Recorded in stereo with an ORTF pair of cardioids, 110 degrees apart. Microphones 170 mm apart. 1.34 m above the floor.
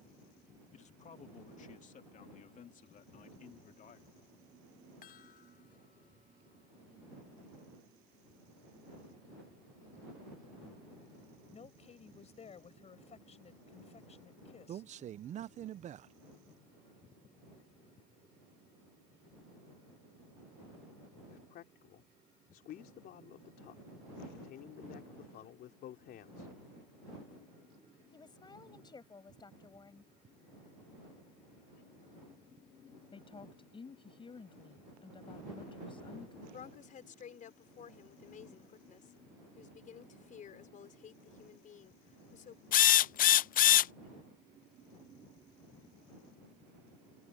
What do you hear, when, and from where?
0.7 s a man speaking: 45° left; by 4.1 s 55° left
5.0 s a chime: 60° left
11.5 s a woman speaking: 40° left
14.7 s a man speaking: 45° right
21.3 s a man speaking: 70° left
28.1 s a woman speaking: 25° left
33.1 s a woman speaking: 30° left
36.5 s a woman speaking: 50° left
42.7 s a drill: 55° left